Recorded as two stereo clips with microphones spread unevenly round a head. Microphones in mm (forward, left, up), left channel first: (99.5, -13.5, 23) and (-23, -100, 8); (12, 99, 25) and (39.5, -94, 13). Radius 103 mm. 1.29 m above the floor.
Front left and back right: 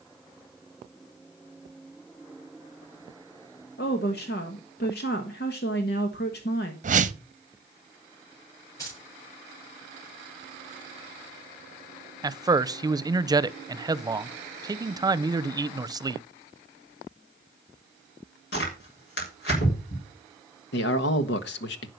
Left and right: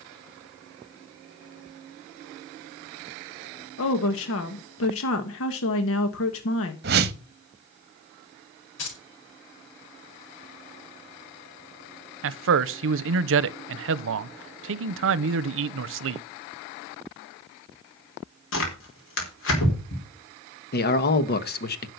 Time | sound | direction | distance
3.8 | a woman speaking | 85° left | 1.3 m
6.8 | a whoosh | 120° right | 0.9 m
8.8 | keys jangling | 110° left | 5 m
12.2 | a man speaking | 80° right | 0.8 m
18.5 | tearing paper | 80° left | 5 m
20.7 | a man speaking | 60° left | 1.3 m